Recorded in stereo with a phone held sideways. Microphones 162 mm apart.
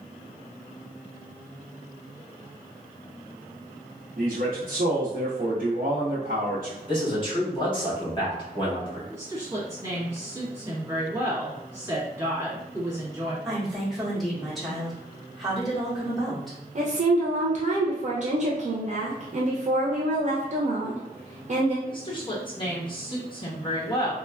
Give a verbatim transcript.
These wretched souls, therefore, do all in their power to... This is a true blood-sucking bat, went on the Mister Schlitt's name suits him very well, said Dot, who was enjoying it. I am thankful indeed, my child. How did it all come about? It seemed a long time before Ginger came back, and before we were left alone. And then... Mister Schlitt's name suits him very well.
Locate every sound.
4.2 s a man speaking: 60° right (ahead or behind), 0.8 m
6.9 s a man speaking: 30° left (ahead or behind), 1.6 m
9.1 s a woman speaking: 15° right (ahead or behind), 1.7 m
13.4 s a woman speaking: centre (ahead or behind), 1.5 m
16.8 s a woman speaking: 50° right (ahead or behind), 0.5 m
21.9 s a woman speaking: 30° left (ahead or behind), 0.6 m